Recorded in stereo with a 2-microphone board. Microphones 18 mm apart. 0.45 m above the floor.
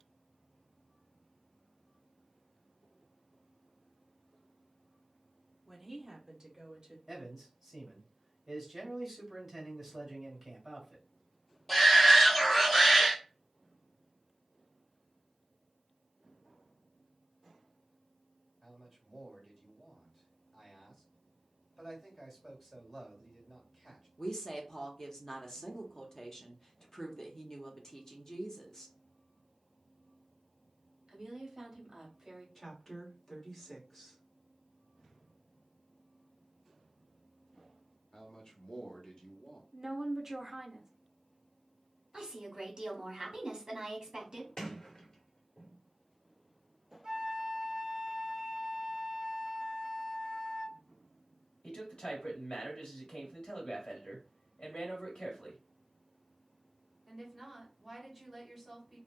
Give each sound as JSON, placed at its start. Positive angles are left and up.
{"t": 5.7, "sound": "a woman speaking", "side_deg": 5, "distance_m": 0.8}
{"t": 7.1, "sound": "a man speaking", "side_deg": -10, "distance_m": 1.7}
{"t": 11.7, "sound": "a shout", "side_deg": 10, "distance_m": 1.2}
{"t": 18.6, "sound": "a man speaking", "side_deg": 0, "distance_m": 1.8}
{"t": 24.2, "sound": "a woman speaking", "side_deg": 30, "distance_m": 0.8}
{"t": 31.1, "sound": "a woman speaking", "side_deg": -35, "distance_m": 1.3}
{"t": 32.5, "sound": "a woman speaking", "side_deg": 20, "distance_m": 1.3}
{"t": 38.1, "sound": "a man speaking", "side_deg": 45, "distance_m": 1.0}
{"t": 39.7, "sound": "a woman speaking", "side_deg": -25, "distance_m": 0.8}
{"t": 42.1, "sound": "a woman speaking", "side_deg": -45, "distance_m": 1.3}
{"t": 44.6, "sound": "a sliding door", "side_deg": 40, "distance_m": 1.2}
{"t": 47.0, "sound": "a flute", "side_deg": -45, "distance_m": 1.3}
{"t": 51.6, "sound": "a man speaking", "side_deg": 55, "distance_m": 1.4}
{"t": 57.1, "sound": "a woman speaking", "side_deg": 5, "distance_m": 1.9}